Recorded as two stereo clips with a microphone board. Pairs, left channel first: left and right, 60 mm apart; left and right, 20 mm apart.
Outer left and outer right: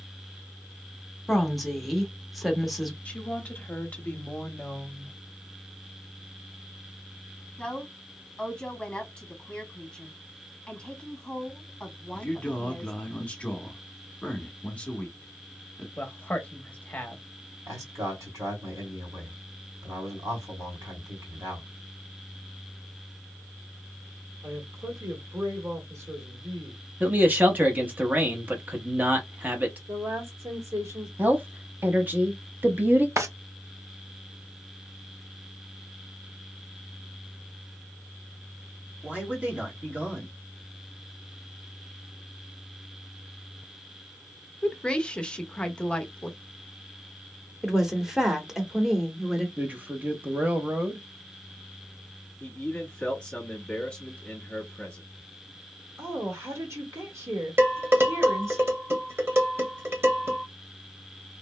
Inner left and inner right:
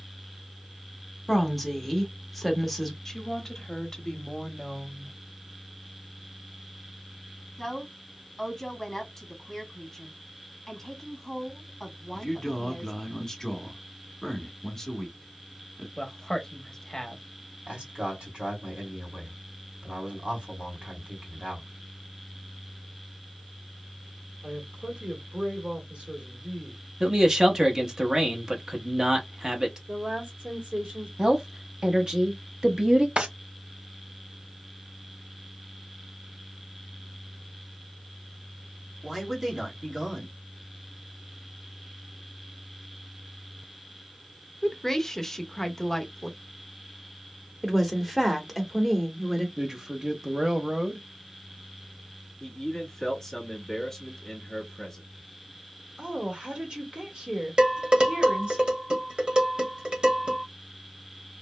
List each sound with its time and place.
1.3 s a woman speaking: centre (ahead or behind), 0.8 m
3.0 s a woman speaking: 20° left (ahead or behind), 0.8 m
7.6 s a woman speaking: 15° left (ahead or behind), 1.4 m
12.1 s a man speaking: 20° left (ahead or behind), 1.2 m
16.0 s a man speaking: 30° left (ahead or behind), 0.8 m
17.7 s a man speaking: 70° right (ahead or behind), 1.9 m
24.4 s a man speaking: 65° right (ahead or behind), 1.7 m
27.0 s a man speaking: 30° right (ahead or behind), 0.7 m
29.9 s a woman speaking: 50° right (ahead or behind), 1.9 m
31.2 s a woman speaking: 35° right (ahead or behind), 0.8 m
33.2 s a drawer: 60° right (ahead or behind), 0.6 m
39.0 s a man speaking: 25° right (ahead or behind), 1.4 m
44.6 s a woman speaking: 15° left (ahead or behind), 0.6 m
47.6 s a woman speaking: 10° right (ahead or behind), 1.0 m
49.6 s a man speaking: 25° right (ahead or behind), 0.6 m
52.4 s a man speaking: 20° left (ahead or behind), 1.2 m
56.0 s a woman speaking: 55° right (ahead or behind), 1.3 m
57.6 s dishes clattering: 45° right (ahead or behind), 1.0 m